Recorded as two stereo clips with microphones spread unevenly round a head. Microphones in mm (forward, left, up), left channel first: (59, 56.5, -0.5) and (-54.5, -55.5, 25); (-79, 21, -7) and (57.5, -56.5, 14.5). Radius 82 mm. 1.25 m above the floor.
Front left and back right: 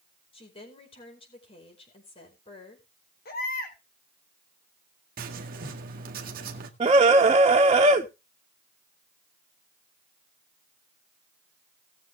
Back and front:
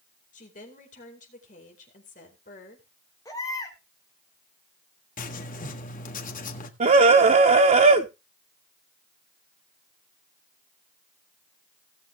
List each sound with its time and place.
0.3 s a woman speaking: 100° left, 4.5 m
3.2 s a baby crying: 75° left, 3.5 m
5.2 s writing: 170° right, 2 m
6.8 s a scream: 75° right, 1.1 m